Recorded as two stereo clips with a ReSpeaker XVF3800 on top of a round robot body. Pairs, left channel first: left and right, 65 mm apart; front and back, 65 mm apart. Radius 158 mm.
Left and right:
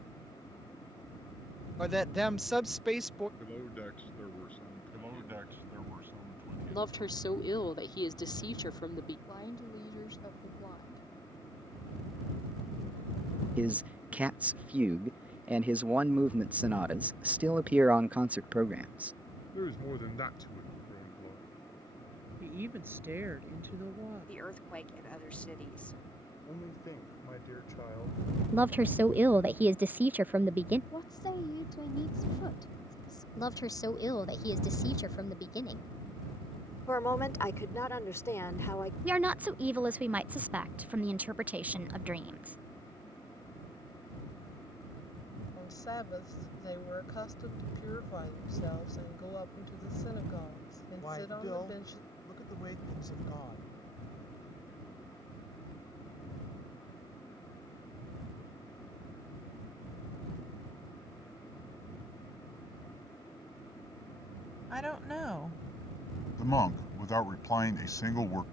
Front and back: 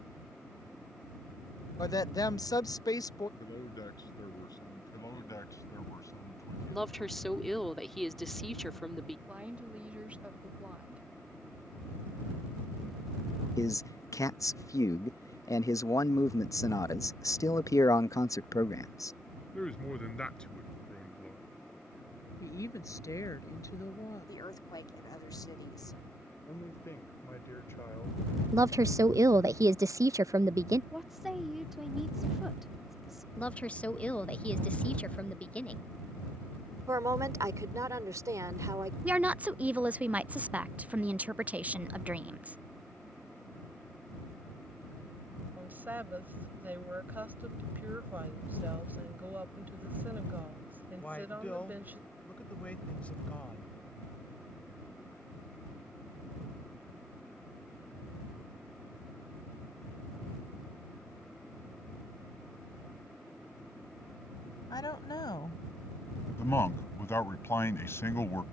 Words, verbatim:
Or that damn subspace boy. Below decks, there were some. Below decks, there were some. Loved her so ill that he has deceived her from the beginning. Blind leaders of the blind. His Cat's Fugue and his one-movement sonatas still appear on concert programs. There is more than that to it, Grandpa. He even stared into the water. The earthquake in other cities. Only think, my dear child. Loved her so ill that he has deceived her from the beginning. What say you to a neat's foot? Loved her so ill that he has deceived her from the beginning. For a moment, I could not understand how I... We are not so evil as we might suspect from the interpretation of dreams. On Sabbaths, they were accustomed to purify themselves and go up into the synagogues and Why, sit on Bill, the benches. Look at the way things have gone. I don't know. The monk, without replying a single word,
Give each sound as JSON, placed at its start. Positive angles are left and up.
{"t": 1.8, "sound": "a woman speaking", "azimuth_deg": -5}
{"t": 3.4, "sound": "a man speaking", "azimuth_deg": 20}
{"t": 4.9, "sound": "a man speaking", "azimuth_deg": -35}
{"t": 6.7, "sound": "a woman speaking", "azimuth_deg": 85}
{"t": 9.3, "sound": "a woman speaking", "azimuth_deg": 110}
{"t": 13.6, "sound": "a man speaking", "azimuth_deg": -25}
{"t": 19.5, "sound": "a man speaking", "azimuth_deg": 80}
{"t": 22.4, "sound": "a woman speaking", "azimuth_deg": -35}
{"t": 24.3, "sound": "a woman speaking", "azimuth_deg": 15}
{"t": 26.5, "sound": "a man speaking", "azimuth_deg": 50}
{"t": 28.5, "sound": "a woman speaking", "azimuth_deg": -150}
{"t": 30.9, "sound": "a woman speaking", "azimuth_deg": 95}
{"t": 33.4, "sound": "a woman speaking", "azimuth_deg": 70}
{"t": 36.9, "sound": "a woman speaking", "azimuth_deg": 140}
{"t": 39.0, "sound": "a woman speaking", "azimuth_deg": -135}
{"t": 45.6, "sound": "a woman speaking", "azimuth_deg": 115}
{"t": 51.0, "sound": "a man speaking", "azimuth_deg": 70}
{"t": 64.7, "sound": "a woman speaking", "azimuth_deg": -10}
{"t": 66.4, "sound": "a man speaking", "azimuth_deg": 55}